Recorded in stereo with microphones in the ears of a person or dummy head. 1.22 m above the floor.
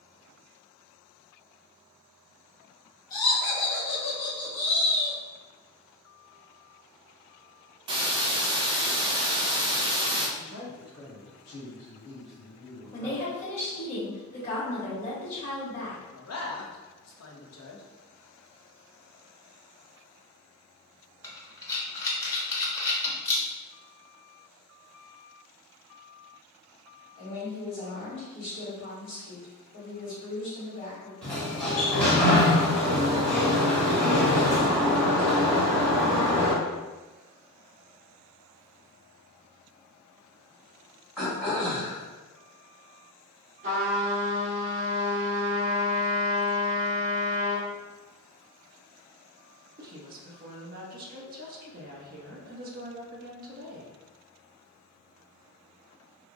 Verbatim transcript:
When they had finished eating, the godmother led the child back. Back? Exclaimed the toad. And when he was unarmed, he stood upon his feet, for he was bruised in the back with He was before the magistrates yesterday, I hear, and is going up again today.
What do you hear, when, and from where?
3.1 s laughter: 25° left (ahead or behind), 1.0 m; by 5.2 s centre (ahead or behind), 1.1 m
7.9 s a hiss: 25° right (ahead or behind), 0.6 m
10.4 s a man speaking: 80° left, 1.6 m
12.9 s a woman speaking: 45° left (ahead or behind), 1.2 m
16.1 s a man speaking: 80° left, 0.8 m
21.2 s breathing: 15° left (ahead or behind), 0.7 m
27.2 s a woman speaking: 60° left (ahead or behind), 1.7 m
31.2 s a sliding door: 5° left (ahead or behind), 1.3 m
41.2 s throat clearing: 5° right (ahead or behind), 1.4 m
43.6 s a trumpet: 50° right (ahead or behind), 1.0 m
49.8 s a woman speaking: 40° right (ahead or behind), 0.6 m